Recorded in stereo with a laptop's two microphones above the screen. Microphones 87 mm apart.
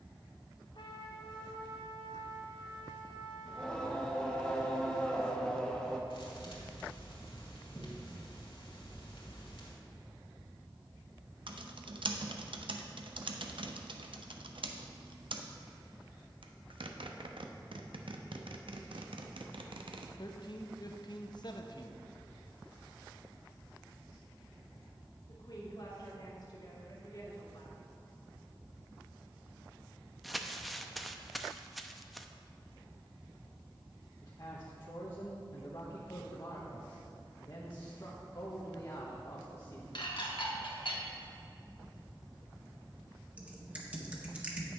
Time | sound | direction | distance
0.8 | a trumpet | 85° left | 2 m
3.5 | singing | 10° left (ahead or behind) | 0.7 m
6.1 | a thud | 75° left (ahead or behind) | 2.0 m
11.5 | typing on a keyboard | 70° right (ahead or behind) | 0.7 m
16.4 | a zipper | 75° right (ahead or behind) | 0.7 m
20.2 | a man speaking | 55° left (ahead or behind) | 0.8 m
25.3 | a woman speaking | 60° left (ahead or behind) | 2 m
30.2 | crumpling | centre (ahead or behind) | 0.6 m
34.2 | a man speaking | 45° left (ahead or behind) | 1.2 m
40.0 | dishes clattering | 75° left (ahead or behind) | 1.2 m
43.4 | typing on a keyboard | 15° right (ahead or behind) | 1.5 m